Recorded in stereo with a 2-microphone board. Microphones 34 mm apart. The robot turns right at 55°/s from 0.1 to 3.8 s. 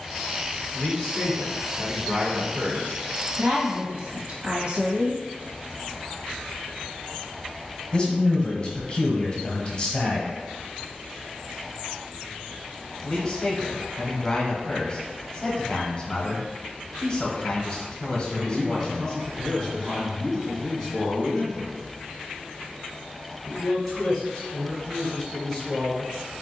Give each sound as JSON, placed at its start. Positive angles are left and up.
{"t": 0.7, "sound": "a man speaking", "azimuth_deg": 130, "distance_m": 1.6}
{"t": 3.4, "sound": "a woman speaking", "side_deg": -40, "distance_m": 1.2}
{"t": 7.9, "sound": "a man speaking", "side_deg": 30, "distance_m": 1.1}
{"t": 13.0, "sound": "a man speaking", "side_deg": 20, "distance_m": 1.0}
{"t": 18.4, "sound": "a man speaking", "side_deg": -10, "distance_m": 2.0}
{"t": 23.4, "sound": "a man speaking", "side_deg": -5, "distance_m": 1.6}